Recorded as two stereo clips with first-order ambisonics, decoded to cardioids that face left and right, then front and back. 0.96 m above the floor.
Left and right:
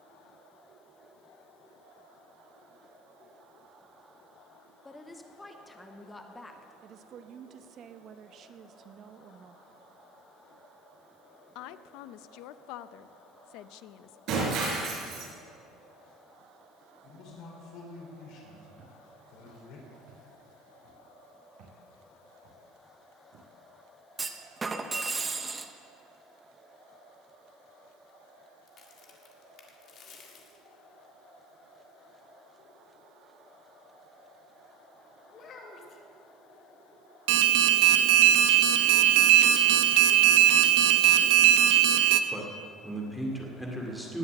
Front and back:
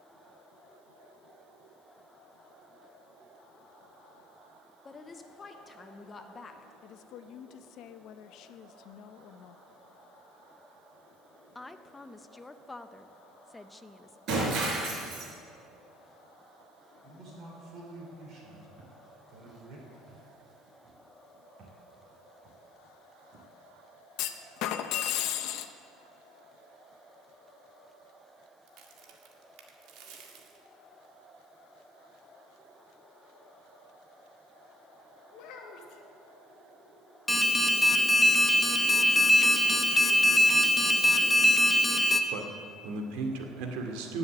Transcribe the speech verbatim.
But it is quite time we got back. It is for you to say whether she is to know or not. I promised your father, said she in a I was not fully appreciated that it was written. But when the painter entered his studio,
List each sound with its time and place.
4.8 s a woman speaking: 25° left, 0.8 m
6.8 s a woman speaking: 35° right, 0.8 m
11.6 s a woman speaking: 80° left, 0.5 m
14.3 s breaking glass: 135° right, 5.5 m
17.0 s a man speaking: 125° left, 4 m
18.8 s footsteps: 125° right, 7.5 m; by 23.6 s 130° right, 4 m
24.2 s a clunk: 15° right, 0.8 m
28.7 s a crack: 145° left, 1.8 m
35.3 s a child speaking: 35° left, 2 m
37.3 s an alarm: 85° right, 0.8 m
42.3 s a man speaking: 175° left, 2 m